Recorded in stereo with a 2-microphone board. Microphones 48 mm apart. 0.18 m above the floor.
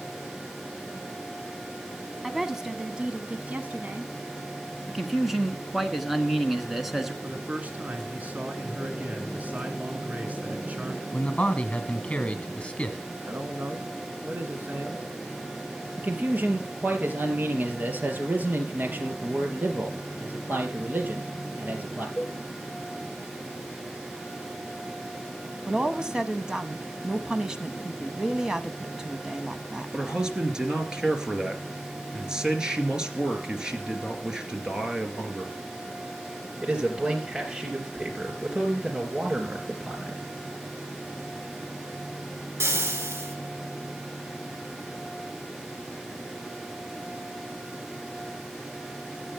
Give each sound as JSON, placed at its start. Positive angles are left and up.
{"t": 2.2, "sound": "a woman speaking", "side_deg": -5, "distance_m": 1.4}
{"t": 4.9, "sound": "a man speaking", "side_deg": 0, "distance_m": 1.6}
{"t": 7.2, "sound": "a man speaking", "side_deg": -30, "distance_m": 2.5}
{"t": 11.1, "sound": "a man speaking", "side_deg": 25, "distance_m": 1.6}
{"t": 13.2, "sound": "a man speaking", "side_deg": -45, "distance_m": 2.0}
{"t": 16.0, "sound": "a man speaking", "side_deg": -35, "distance_m": 3.0}
{"t": 22.2, "sound": "a cowbell", "side_deg": 5, "distance_m": 0.8}
{"t": 25.7, "sound": "a woman speaking", "side_deg": -15, "distance_m": 1.0}
{"t": 29.9, "sound": "a man speaking", "side_deg": -15, "distance_m": 2.5}
{"t": 36.6, "sound": "a man speaking", "side_deg": -20, "distance_m": 3.0}
{"t": 42.6, "sound": "frying", "side_deg": -60, "distance_m": 2.0}